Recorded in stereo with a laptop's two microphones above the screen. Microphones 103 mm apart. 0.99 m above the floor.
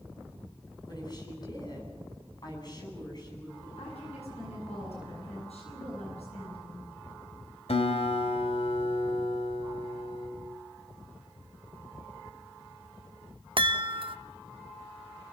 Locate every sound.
0.9 s a woman speaking: 40° left (ahead or behind), 9 m
3.8 s a woman speaking: 85° left, 10 m
7.7 s a guitar: 85° left, 3 m
13.6 s a chime: 60° right (ahead or behind), 0.8 m